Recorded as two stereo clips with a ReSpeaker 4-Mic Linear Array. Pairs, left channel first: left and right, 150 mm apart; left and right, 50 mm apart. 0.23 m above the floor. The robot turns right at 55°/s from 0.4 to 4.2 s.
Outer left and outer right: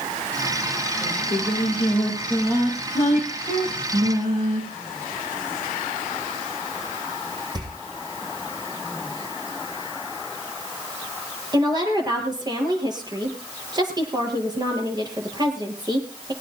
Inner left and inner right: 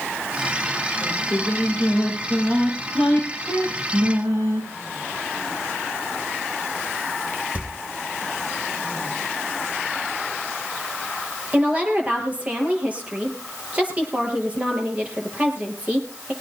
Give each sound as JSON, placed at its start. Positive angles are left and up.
{"t": 1.0, "sound": "singing", "azimuth_deg": 80, "distance_m": 9.5}
{"t": 7.5, "sound": "a door slam", "side_deg": -30, "distance_m": 6.0}
{"t": 11.5, "sound": "a woman speaking", "side_deg": -30, "distance_m": 6.0}